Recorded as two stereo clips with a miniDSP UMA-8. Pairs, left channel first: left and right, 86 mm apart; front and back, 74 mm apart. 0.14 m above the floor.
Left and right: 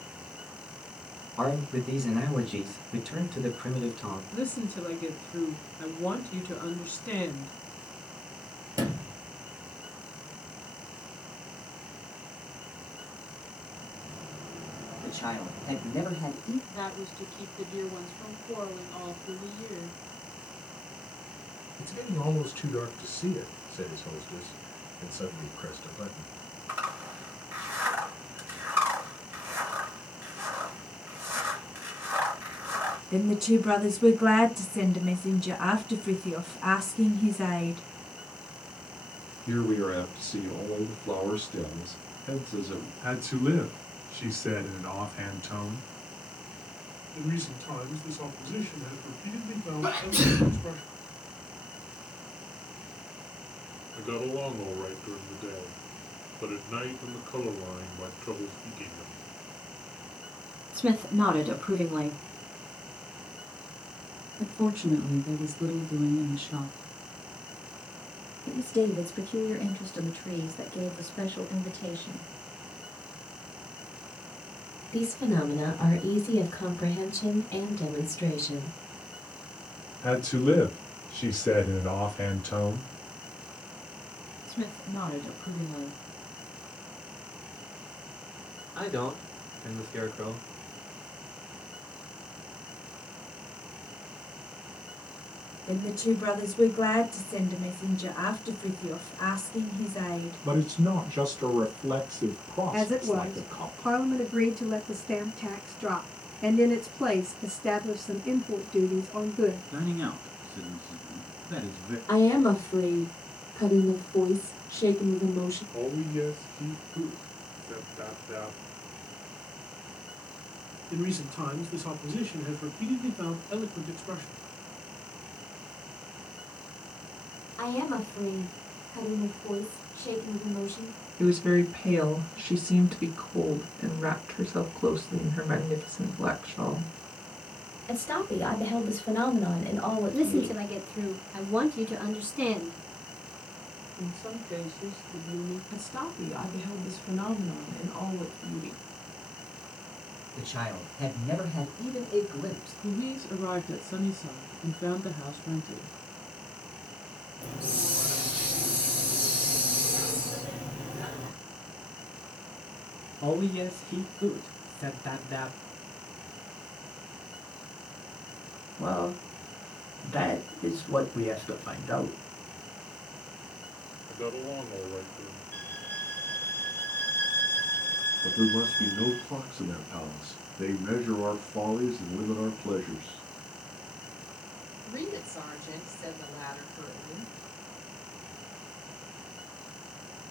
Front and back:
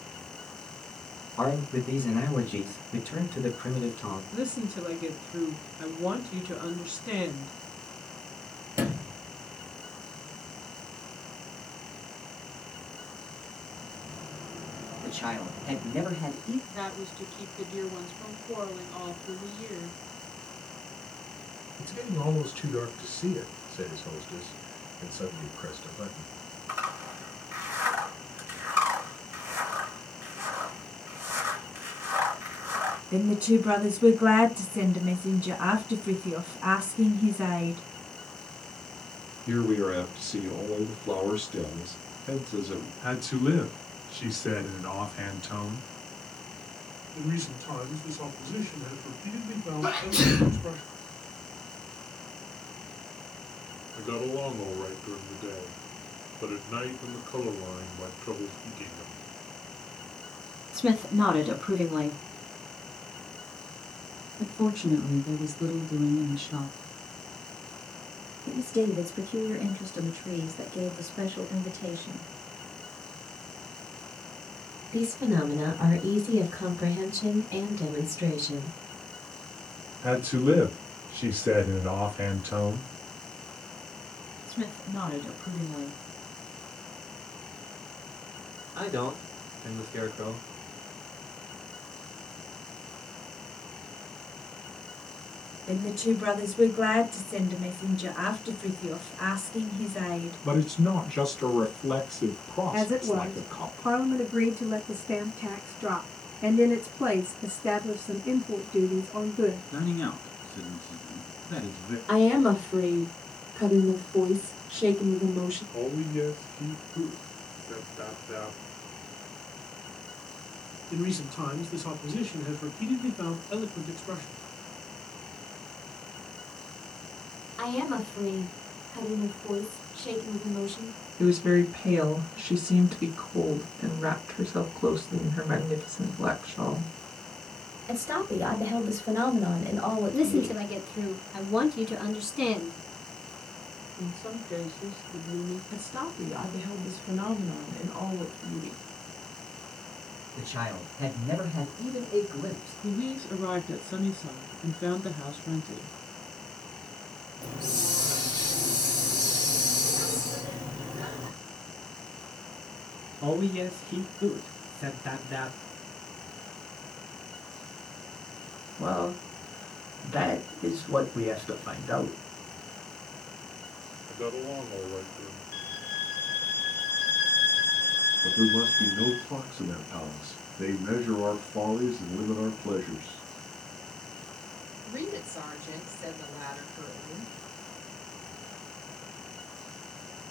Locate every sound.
1.4 s a man speaking: 15° right, 1.3 m
4.3 s a woman speaking: 130° left, 1.2 m
8.8 s a sliding door: 130° right, 1.8 m
15.0 s a man speaking: 100° left, 1.8 m
16.7 s a woman speaking: 90° left, 1.9 m
21.8 s a man speaking: 50° left, 1.2 m
26.7 s a zipper: 140° right, 2 m
33.1 s a woman speaking: 165° right, 1.3 m
39.5 s a man speaking: 55° left, 1.6 m
43.0 s a man speaking: 85° right, 1.4 m
47.1 s a man speaking: 150° left, 2.5 m
49.8 s a sneeze: 110° right, 1.2 m
54.0 s a man speaking: 10° left, 1.1 m
60.7 s a woman speaking: 115° right, 1.1 m
64.4 s a woman speaking: 80° right, 1.5 m
68.5 s a woman speaking: 150° left, 1.8 m
74.9 s a woman speaking: 150° left, 2.5 m
80.0 s a man speaking: 150° left, 1.7 m
84.5 s a woman speaking: 75° left, 1.8 m
88.8 s a man speaking: 160° right, 1.8 m
95.7 s a woman speaking: 95° left, 1.9 m
100.4 s a man speaking: 85° right, 1.5 m
102.7 s a woman speaking: 165° right, 1.4 m
109.7 s a man speaking: 40° right, 1.8 m
112.1 s a woman speaking: 105° left, 2 m
115.7 s a man speaking: 55° right, 1.2 m
120.9 s a man speaking: 70° right, 1.4 m
127.6 s a woman speaking: 85° left, 1.9 m
131.2 s a woman speaking: 130° right, 1.5 m
137.9 s a woman speaking: 150° left, 2.5 m
140.1 s a woman speaking: 105° right, 1.1 m
144.0 s a woman speaking: 60° right, 1.3 m
145.7 s a woman speaking: 170° left, 1.8 m
150.4 s a man speaking: 175° left, 2 m
152.8 s a woman speaking: 65° left, 1.5 m
157.4 s a hiss: 160° right, 1.5 m
163.2 s a man speaking: 115° left, 1.3 m
168.8 s a man speaking: 120° left, 1.4 m
174.1 s a man speaking: 145° left, 2 m
175.5 s a violin: 140° left, 1.3 m
178.2 s a man speaking: 150° right, 1.2 m
184.9 s a woman speaking: 135° left, 2.5 m